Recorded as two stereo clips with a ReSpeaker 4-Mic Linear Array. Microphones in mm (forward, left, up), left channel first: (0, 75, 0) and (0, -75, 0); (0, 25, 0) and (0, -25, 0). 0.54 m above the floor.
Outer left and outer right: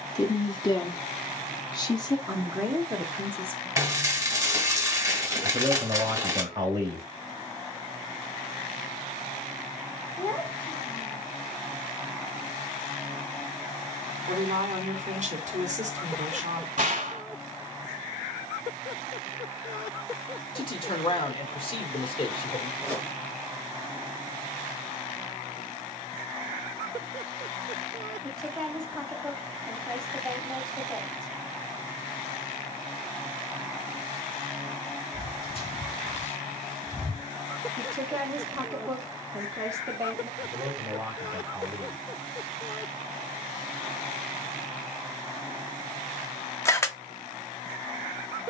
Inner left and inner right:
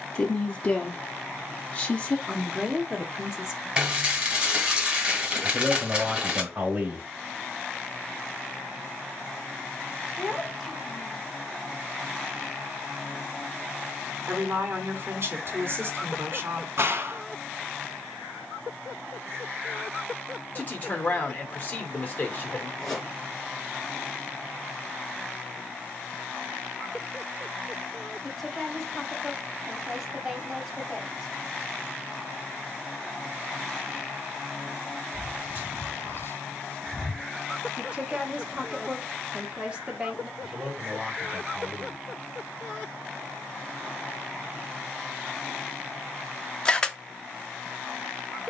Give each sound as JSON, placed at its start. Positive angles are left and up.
{"t": 0.1, "sound": "a woman speaking", "side_deg": 25, "distance_m": 0.6}
{"t": 2.3, "sound": "a woman speaking", "side_deg": -15, "distance_m": 1.2}
{"t": 3.8, "sound": "dishes clattering", "side_deg": -20, "distance_m": 1.5}
{"t": 5.4, "sound": "a man speaking", "side_deg": -25, "distance_m": 1.4}
{"t": 10.2, "sound": "a child speaking", "side_deg": 10, "distance_m": 1.3}
{"t": 14.3, "sound": "a woman speaking", "side_deg": -55, "distance_m": 1.6}
{"t": 16.8, "sound": "a gunshot", "side_deg": -60, "distance_m": 0.7}
{"t": 20.6, "sound": "a man speaking", "side_deg": 35, "distance_m": 1.4}
{"t": 22.8, "sound": "a whoosh", "side_deg": 10, "distance_m": 2.0}
{"t": 28.2, "sound": "a woman speaking", "side_deg": 5, "distance_m": 2.5}
{"t": 35.1, "sound": "footsteps", "side_deg": 40, "distance_m": 2.0}
{"t": 37.8, "sound": "a woman speaking", "side_deg": -20, "distance_m": 1.2}
{"t": 40.4, "sound": "a man speaking", "side_deg": -15, "distance_m": 1.7}
{"t": 46.6, "sound": "a camera shutter", "side_deg": 20, "distance_m": 0.5}